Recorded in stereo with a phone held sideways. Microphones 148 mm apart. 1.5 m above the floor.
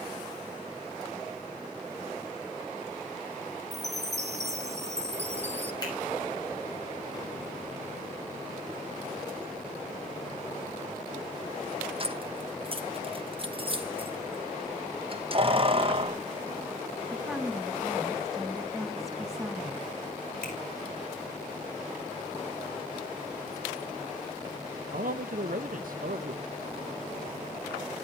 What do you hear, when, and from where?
3.7 s a chime: 50° right (ahead or behind), 0.7 m
5.8 s a finger snap: 30° left (ahead or behind), 6.5 m
12.0 s keys jangling: 40° right (ahead or behind), 1.0 m
17.1 s a woman speaking: centre (ahead or behind), 2.5 m
20.4 s a finger snap: 85° left, 4.5 m
24.9 s a man speaking: 70° right (ahead or behind), 0.6 m